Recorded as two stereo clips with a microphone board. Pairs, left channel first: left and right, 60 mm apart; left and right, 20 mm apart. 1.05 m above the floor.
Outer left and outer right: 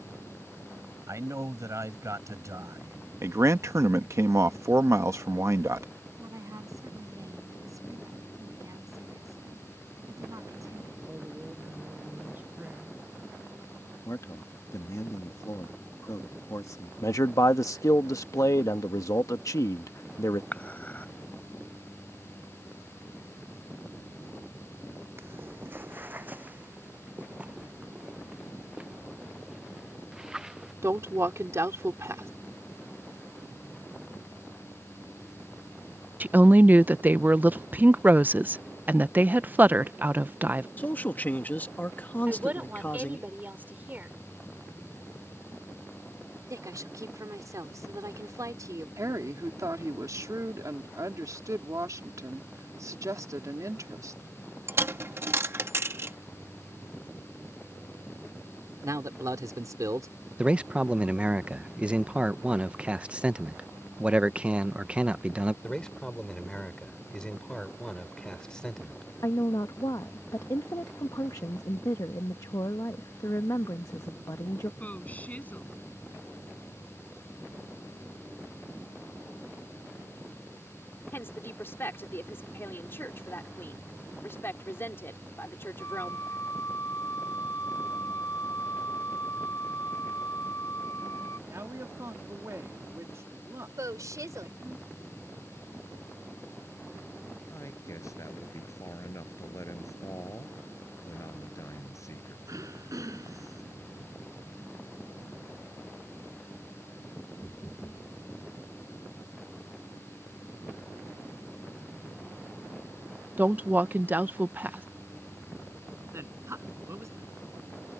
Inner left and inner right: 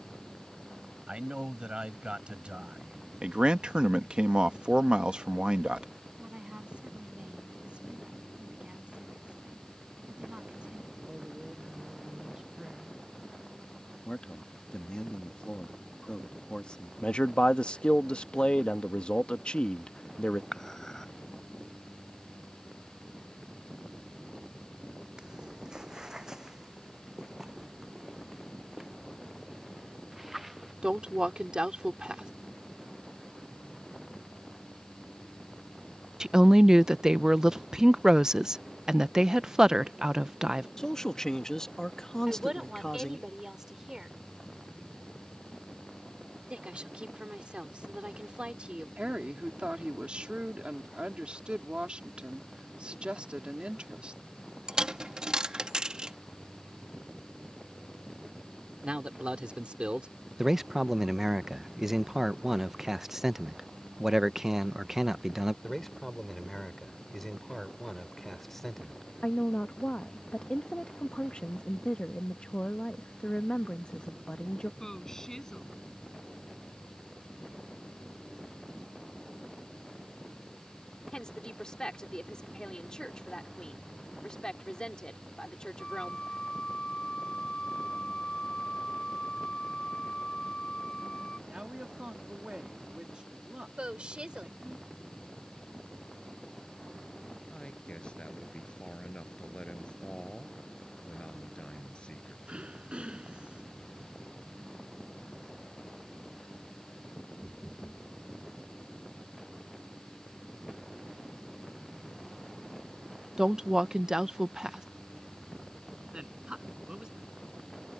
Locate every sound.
1.1 s a man speaking: 65° right (ahead or behind)
3.2 s a man speaking: 60° right (ahead or behind)
6.2 s a woman speaking: 85° right
11.1 s a woman speaking: 30° right (ahead or behind)
14.1 s a man speaking: 65° left (ahead or behind)
17.0 s a man speaking: 75° left (ahead or behind)
20.5 s dishes clattering: 30° left (ahead or behind)
25.2 s footsteps: 45° right (ahead or behind); by 30.7 s 10° right (ahead or behind)
30.8 s a woman speaking: 55° right (ahead or behind)
36.2 s a woman speaking: 35° right (ahead or behind)
40.8 s a man speaking: 35° left (ahead or behind)
42.3 s a woman speaking: 30° right (ahead or behind)
46.5 s a woman speaking: 80° right
49.0 s a woman speaking: 75° right (ahead or behind)
54.7 s a dropped coin: 45° right (ahead or behind)
58.8 s a man speaking: 80° right
60.4 s a man speaking: 20° right (ahead or behind)
65.6 s a man speaking: 15° left (ahead or behind)
69.2 s a woman speaking: 80° left
74.8 s a woman speaking: 30° left (ahead or behind)
81.1 s a woman speaking: 45° left (ahead or behind)
85.8 s a flute: 70° left (ahead or behind)
91.5 s a man speaking: 60° right (ahead or behind)
93.8 s a woman speaking: 70° right (ahead or behind)
97.5 s a man speaking: 65° left (ahead or behind)
102.5 s throat clearing: 80° right
107.4 s knocking: 20° left (ahead or behind)
113.4 s a woman speaking: 35° right (ahead or behind)
116.1 s a man speaking: 55° right (ahead or behind)